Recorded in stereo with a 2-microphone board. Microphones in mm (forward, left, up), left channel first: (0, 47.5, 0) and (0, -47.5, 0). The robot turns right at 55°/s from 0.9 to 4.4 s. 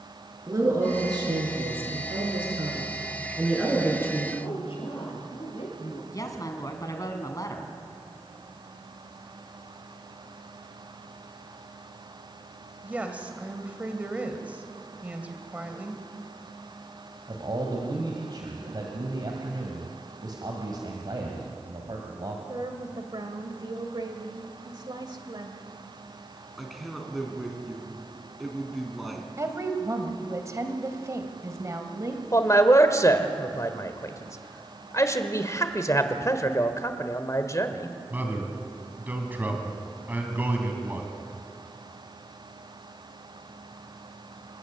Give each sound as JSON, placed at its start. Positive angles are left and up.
{"t": 0.5, "sound": "a woman speaking", "azimuth_deg": -145, "distance_m": 6.0}
{"t": 4.4, "sound": "a woman speaking", "side_deg": 65, "distance_m": 6.5}
{"t": 6.1, "sound": "a woman speaking", "side_deg": 40, "distance_m": 2.5}
{"t": 12.8, "sound": "a woman speaking", "side_deg": -15, "distance_m": 2.0}
{"t": 17.3, "sound": "a man speaking", "side_deg": -45, "distance_m": 2.5}
{"t": 22.5, "sound": "a woman speaking", "side_deg": -50, "distance_m": 1.7}
{"t": 26.6, "sound": "a man speaking", "side_deg": 0, "distance_m": 3.5}
{"t": 29.4, "sound": "a woman speaking", "side_deg": -30, "distance_m": 2.0}
{"t": 32.3, "sound": "a man speaking", "side_deg": 35, "distance_m": 1.5}
{"t": 38.1, "sound": "a man speaking", "side_deg": -20, "distance_m": 3.0}